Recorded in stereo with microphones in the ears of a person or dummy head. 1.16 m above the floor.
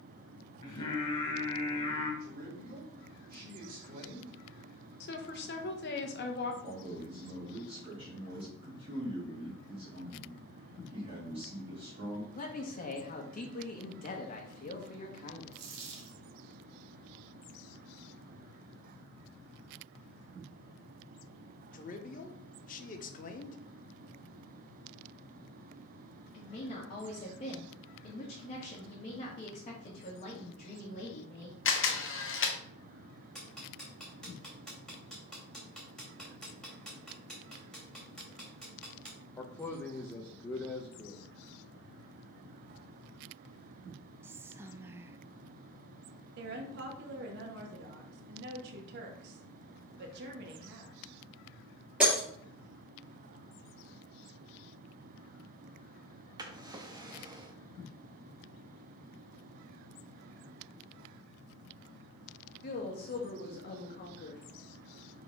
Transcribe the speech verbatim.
She exclaimed. So for several days I walked. Although his nose expression was peculiarly his own, he had received a strong. Let me say how deeply indebted I feel for your kindness. Trivial? She exclaimed. It may not always have been, in which connection he may not be expected to enlighten the dreaming lady, may. Our clothing is as good as good. Summer. They're unpopular and unorthodox, and no true Turks. But Germany has. Still, silver was unconquered.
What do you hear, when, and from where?
0.6 s singing: 25° left (ahead or behind), 2.5 m
2.2 s a man speaking: 45° right (ahead or behind), 2.5 m
5.0 s a woman speaking: 50° left (ahead or behind), 1.1 m
6.6 s a man speaking: 30° right (ahead or behind), 2 m
12.3 s a man speaking: 40° left (ahead or behind), 1.3 m
15.5 s a dropped coin: 65° right (ahead or behind), 2.0 m
21.7 s a man speaking: 40° left (ahead or behind), 0.8 m
26.3 s a woman speaking: 30° left (ahead or behind), 1.5 m
31.6 s a camera shutter: 60° left (ahead or behind), 0.8 m
33.4 s ticking: centre (ahead or behind), 2.5 m
39.4 s a man speaking: 10° left (ahead or behind), 0.6 m
44.2 s whispering: 15° right (ahead or behind), 0.5 m
46.4 s a woman speaking: 65° right (ahead or behind), 1.1 m
52.0 s breaking glass: 5° right (ahead or behind), 3 m
56.4 s a drawer: 20° right (ahead or behind), 0.7 m
62.6 s a woman speaking: 45° left (ahead or behind), 1.3 m